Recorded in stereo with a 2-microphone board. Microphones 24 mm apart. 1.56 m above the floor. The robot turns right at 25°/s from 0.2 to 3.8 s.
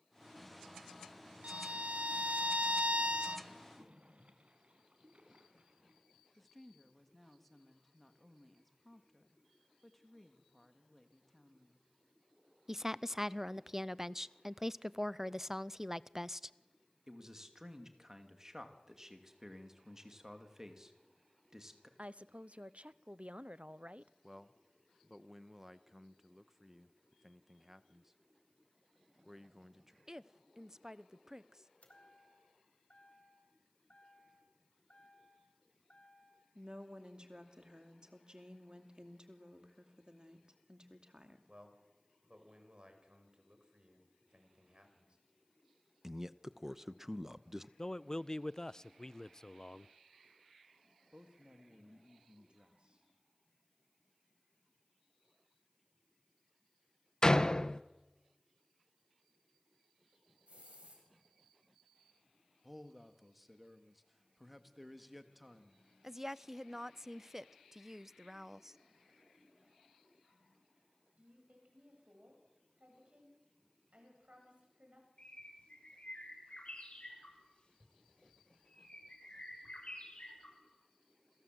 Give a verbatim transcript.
The stranger was now summoned not only as prompter, but to read the part of Lady Townley. He sat beside her on the piano bench and placed before her the songs he liked best. It was a strange kind of shock that she experienced when she saw the face. Disg- I suppose your check will be honored, all right? Well, but when will I come to look for you if anything happens? Where are you going to try? If, in spite of the pricks. No one interrupted her until Jane went in to robe her for the night and to retire. Well, but when will I come to look for you if anything happens? And yet the course of true love does... Though it will be with us if we live so long. Both men were in evening dress. Hold, Athos, said Aramis. Perhaps there is yet time. As yet he had not seen fit to use the rowels. Do you think me a fool? Cried the king. I have promised her nothing.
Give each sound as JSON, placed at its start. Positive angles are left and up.
{"t": 1.4, "sound": "a violin", "azimuth_deg": -115, "distance_m": 0.8}
{"t": 3.6, "sound": "a splash", "side_deg": -65, "distance_m": 4.5}
{"t": 6.4, "sound": "a woman speaking", "side_deg": 10, "distance_m": 2.0}
{"t": 12.7, "sound": "a woman speaking", "side_deg": -15, "distance_m": 0.6}
{"t": 17.1, "sound": "a man speaking", "side_deg": -20, "distance_m": 2.5}
{"t": 22.0, "sound": "a woman speaking", "side_deg": -60, "distance_m": 0.8}
{"t": 24.2, "sound": "a man speaking", "side_deg": -10, "distance_m": 0.9}
{"t": 30.1, "sound": "a woman speaking", "side_deg": -25, "distance_m": 0.7}
{"t": 31.8, "sound": "a chime", "side_deg": 60, "distance_m": 4.0}
{"t": 36.5, "sound": "a woman speaking", "side_deg": -40, "distance_m": 2.5}
{"t": 41.5, "sound": "a man speaking", "side_deg": -40, "distance_m": 6.0}
{"t": 46.0, "sound": "a man speaking", "side_deg": -15, "distance_m": 1.0}
{"t": 47.8, "sound": "a man speaking", "side_deg": 25, "distance_m": 0.5}
{"t": 51.1, "sound": "a man speaking", "side_deg": -50, "distance_m": 2.0}
{"t": 57.2, "sound": "a door slam", "side_deg": 30, "distance_m": 0.8}
{"t": 60.5, "sound": "a hiss", "side_deg": -65, "distance_m": 7.5}
{"t": 62.6, "sound": "a man speaking", "side_deg": -5, "distance_m": 1.8}
{"t": 66.0, "sound": "a woman speaking", "side_deg": -15, "distance_m": 0.6}
{"t": 71.2, "sound": "a woman speaking", "side_deg": -60, "distance_m": 9.0}
{"t": 75.2, "sound": "a bird", "side_deg": 50, "distance_m": 8.5}